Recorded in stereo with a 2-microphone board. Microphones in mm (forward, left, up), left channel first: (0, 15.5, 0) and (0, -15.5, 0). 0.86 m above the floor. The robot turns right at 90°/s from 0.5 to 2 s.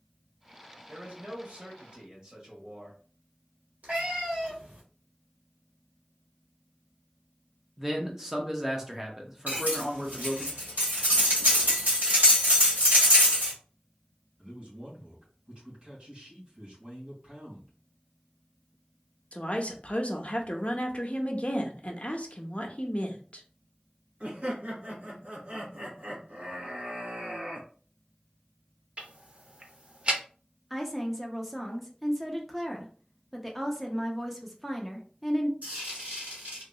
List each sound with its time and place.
0.9 s a man speaking: 135° right, 1.4 m; by 3.0 s 35° right, 1.4 m
3.8 s a cat meowing: 65° right (ahead or behind), 1.6 m
7.8 s a man speaking: 15° right (ahead or behind), 0.8 m
9.5 s cutlery clinking: 85° right, 2 m
14.4 s a man speaking: 45° right (ahead or behind), 2 m
19.3 s a woman speaking: 45° left (ahead or behind), 0.6 m
24.2 s laughter: 50° right (ahead or behind), 1.5 m
29.0 s ticking: 40° right (ahead or behind), 0.6 m
30.7 s a woman speaking: 5° right (ahead or behind), 0.6 m
35.6 s frying: 65° right (ahead or behind), 1.9 m